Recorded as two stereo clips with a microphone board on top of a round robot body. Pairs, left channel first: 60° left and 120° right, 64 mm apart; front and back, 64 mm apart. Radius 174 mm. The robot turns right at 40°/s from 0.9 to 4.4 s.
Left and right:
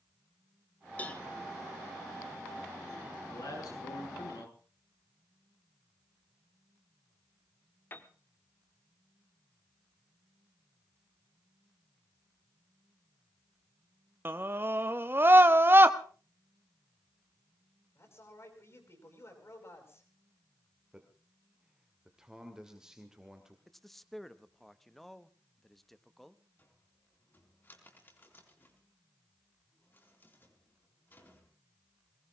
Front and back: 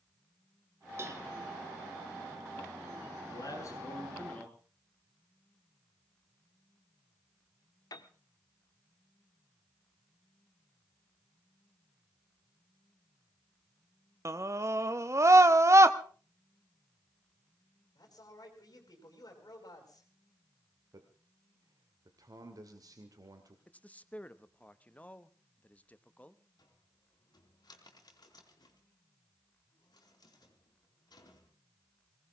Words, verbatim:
Let's go to know. Oh! That's all right for you people. You have robots. But, but Tom doesn't seem to want to. It's the spirit of the part, you know, that is difficult.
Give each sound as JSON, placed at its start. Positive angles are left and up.
{"t": 1.0, "sound": "a cowbell", "azimuth_deg": 130, "distance_m": 1.1}
{"t": 3.3, "sound": "a man speaking", "azimuth_deg": 25, "distance_m": 8.0}
{"t": 7.9, "sound": "a piano", "azimuth_deg": 5, "distance_m": 1.2}
{"t": 14.2, "sound": "a scream", "azimuth_deg": -165, "distance_m": 1.2}
{"t": 17.9, "sound": "a man speaking", "azimuth_deg": 15, "distance_m": 5.0}
{"t": 20.9, "sound": "a man speaking", "azimuth_deg": 160, "distance_m": 2.0}
{"t": 23.7, "sound": "a man speaking", "azimuth_deg": -25, "distance_m": 1.3}
{"t": 26.6, "sound": "a cupboard door", "azimuth_deg": 0, "distance_m": 4.0}